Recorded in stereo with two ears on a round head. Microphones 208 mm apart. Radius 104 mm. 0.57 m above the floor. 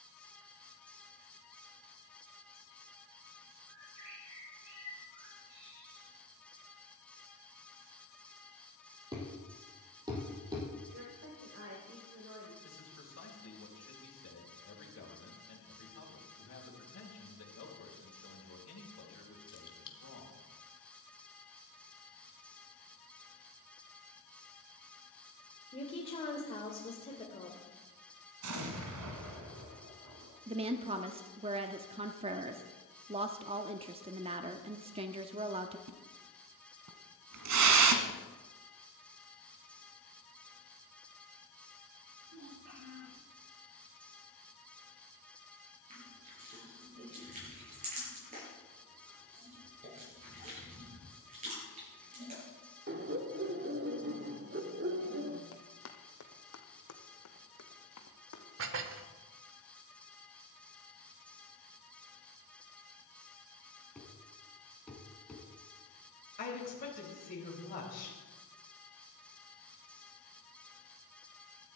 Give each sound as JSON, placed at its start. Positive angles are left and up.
{"t": 3.7, "sound": "a bird", "side_deg": -50, "distance_m": 7.5}
{"t": 9.1, "sound": "a thud", "side_deg": -15, "distance_m": 4.5}
{"t": 10.9, "sound": "a woman speaking", "side_deg": -55, "distance_m": 3.0}
{"t": 12.6, "sound": "a man speaking", "side_deg": 60, "distance_m": 3.5}
{"t": 19.5, "sound": "keys jangling", "side_deg": 20, "distance_m": 1.5}
{"t": 25.7, "sound": "a woman speaking", "side_deg": 25, "distance_m": 1.7}
{"t": 28.4, "sound": "an explosion", "side_deg": -75, "distance_m": 2.0}
{"t": 30.5, "sound": "a woman speaking", "side_deg": -25, "distance_m": 0.8}
{"t": 35.9, "sound": "a splash", "side_deg": -85, "distance_m": 1.5}
{"t": 42.3, "sound": "a child speaking", "side_deg": -55, "distance_m": 6.5}
{"t": 45.9, "sound": "crushing", "side_deg": -30, "distance_m": 8.5}
{"t": 52.9, "sound": "laughter", "side_deg": -45, "distance_m": 1.2}
{"t": 55.5, "sound": "running footsteps", "side_deg": 55, "distance_m": 1.6}
{"t": 58.6, "sound": "dishes clattering", "side_deg": -60, "distance_m": 1.0}
{"t": 64.0, "sound": "a thud", "side_deg": 5, "distance_m": 3.0}
{"t": 66.4, "sound": "a woman speaking", "side_deg": 40, "distance_m": 3.5}